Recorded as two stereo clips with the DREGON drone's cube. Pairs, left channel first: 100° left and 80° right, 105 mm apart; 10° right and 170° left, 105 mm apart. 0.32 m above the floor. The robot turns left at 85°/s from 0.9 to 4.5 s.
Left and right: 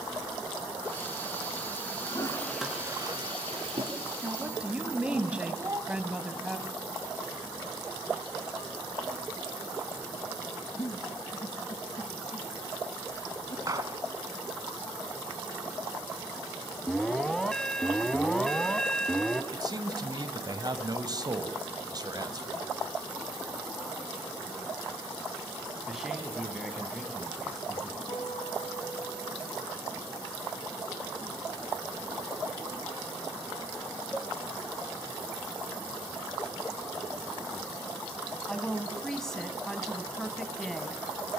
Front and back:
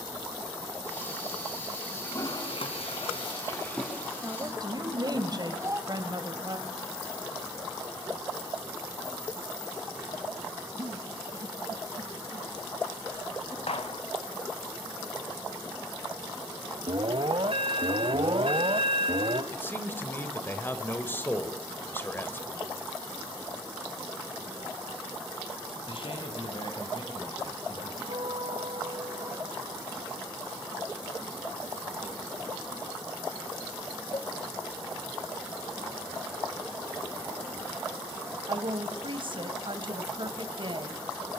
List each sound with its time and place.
2.0 s a toilet flushing: 55° left, 4 m; by 4.0 s 110° right, 4 m
4.2 s a woman speaking: 130° right, 2.5 m; by 6.6 s 155° right, 2.5 m
5.6 s a child speaking: 135° right, 1.9 m
10.8 s a giggle: 130° left, 1.0 m
13.7 s a gunshot: 25° right, 1.0 m
16.9 s an alarm: 175° right, 1.2 m
19.5 s a man speaking: 70° right, 1.9 m
25.9 s a man speaking: 5° left, 3 m
28.1 s a guitar: 145° left, 5.5 m
34.1 s a cowbell: 30° left, 0.6 m
38.5 s a woman speaking: 175° right, 2 m